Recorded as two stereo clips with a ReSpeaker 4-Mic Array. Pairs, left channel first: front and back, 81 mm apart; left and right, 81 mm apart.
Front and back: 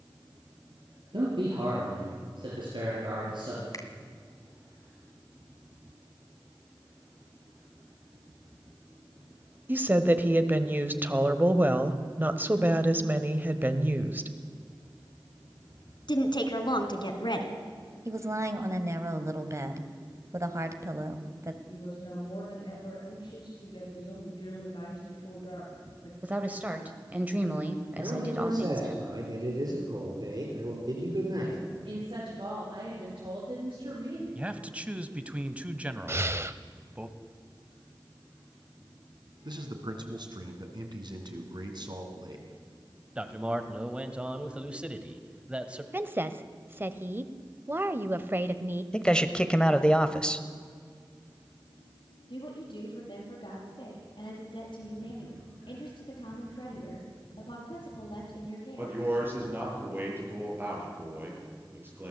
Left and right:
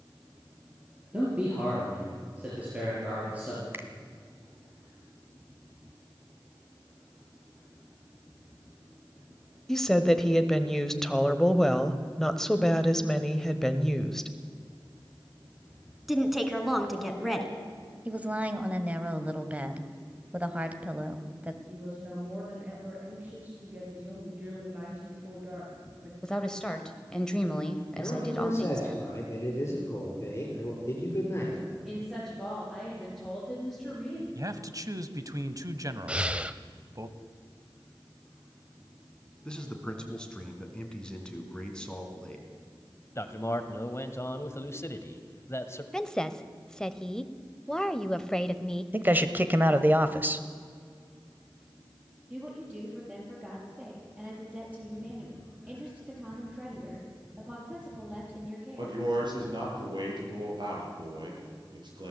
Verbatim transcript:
"Don't be hard," said the spirit guard suddenly. He said that he had been used tolerable well, not so bad as many had been used. Didn't take her long to get ready. He was lying on a narrow little bed, with a hard pillow that he was now more than ever anxious to get a meal the dearly night before dark. Without a start, and dreamily, as I did also. Satisfied that it isn't cold, babe. I will bid you good night. In such a ball, I have been told that Mister Reed. You have to choose between two generals. Both. This is the principal stream that empties into Great Salt Lake. Doctor Martineau went on with lucidity. That Sir Princess, said he, why are you afraid of me? I think I should kick him out of the office. Do what you do for them for God's sake, and as a debt to humanity, interest to common creditors, upon principle left in your care. But yours is not the way to go about, boy, exclaimed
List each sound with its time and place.
1.1 s a man speaking: 160° right, 5 m
3.7 s a finger snap: 30° right, 2.0 m
9.7 s a woman speaking: 165° left, 1.3 m
16.1 s a woman speaking: straight ahead, 2.5 m
18.1 s a woman speaking: 155° right, 1.6 m
21.7 s a woman speaking: 20° right, 5 m
26.2 s a woman speaking: 155° left, 1.5 m
27.9 s a man speaking: 145° left, 6 m
31.9 s a woman speaking: straight behind, 7.5 m
34.4 s a man speaking: 110° right, 1.4 m
36.1 s breathing: 155° right, 0.8 m
39.5 s a man speaking: 170° left, 3.5 m
43.1 s a man speaking: 115° left, 1.7 m
45.9 s a woman speaking: 160° left, 0.9 m
48.9 s a man speaking: 60° right, 1.1 m
52.3 s a woman speaking: 15° right, 8.5 m
58.8 s a man speaking: 115° right, 7 m